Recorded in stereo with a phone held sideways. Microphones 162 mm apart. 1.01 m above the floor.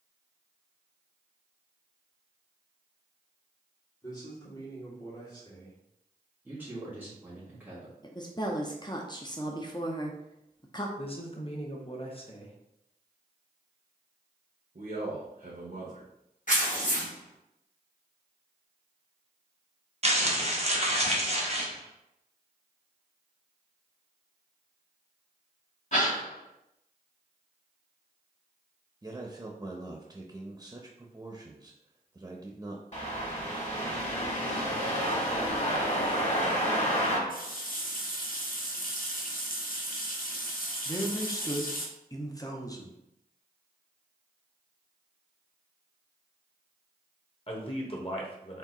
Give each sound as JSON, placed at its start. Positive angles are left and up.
{"t": 4.0, "sound": "a man speaking", "side_deg": 25, "distance_m": 2.5}
{"t": 6.5, "sound": "a man speaking", "side_deg": -10, "distance_m": 1.7}
{"t": 8.0, "sound": "a woman speaking", "side_deg": 25, "distance_m": 0.6}
{"t": 11.0, "sound": "a man speaking", "side_deg": 35, "distance_m": 0.9}
{"t": 14.8, "sound": "a man speaking", "side_deg": -60, "distance_m": 1.2}
{"t": 16.5, "sound": "tearing paper", "side_deg": 55, "distance_m": 1.7}
{"t": 20.0, "sound": "crumpling", "side_deg": -40, "distance_m": 1.0}
{"t": 25.9, "sound": "a gasp", "side_deg": 55, "distance_m": 1.3}
{"t": 29.0, "sound": "a man speaking", "side_deg": -25, "distance_m": 0.6}
{"t": 32.9, "sound": "a bird", "side_deg": 45, "distance_m": 1.6}
{"t": 37.3, "sound": "a running tap", "side_deg": 60, "distance_m": 1.1}
{"t": 40.9, "sound": "a man speaking", "side_deg": 20, "distance_m": 0.7}
{"t": 47.5, "sound": "a man speaking", "side_deg": 35, "distance_m": 1.2}